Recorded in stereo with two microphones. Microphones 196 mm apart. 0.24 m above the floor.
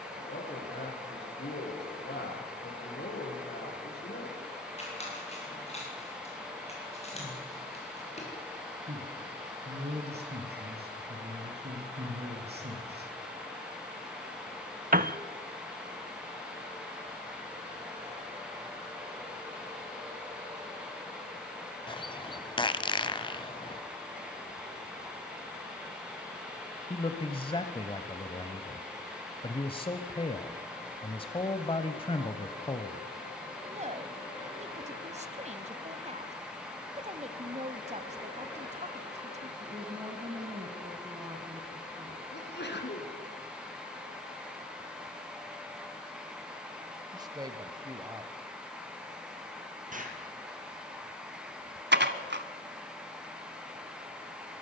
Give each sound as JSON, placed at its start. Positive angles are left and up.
{"t": 0.2, "sound": "a man speaking", "side_deg": 60, "distance_m": 9.5}
{"t": 4.8, "sound": "a squeak", "side_deg": 35, "distance_m": 7.0}
{"t": 8.9, "sound": "a man speaking", "side_deg": -55, "distance_m": 5.5}
{"t": 14.9, "sound": "a piano", "side_deg": -45, "distance_m": 0.7}
{"t": 21.9, "sound": "a bird", "side_deg": 25, "distance_m": 0.7}
{"t": 26.9, "sound": "a man speaking", "side_deg": 25, "distance_m": 1.0}
{"t": 33.6, "sound": "a woman speaking", "side_deg": -35, "distance_m": 1.1}
{"t": 39.6, "sound": "a woman speaking", "side_deg": -25, "distance_m": 2.0}
{"t": 42.3, "sound": "a sneeze", "side_deg": 60, "distance_m": 3.5}
{"t": 47.1, "sound": "a man speaking", "side_deg": -20, "distance_m": 1.2}
{"t": 49.9, "sound": "an explosion", "side_deg": -40, "distance_m": 3.0}
{"t": 51.9, "sound": "dishes clattering", "side_deg": -60, "distance_m": 1.3}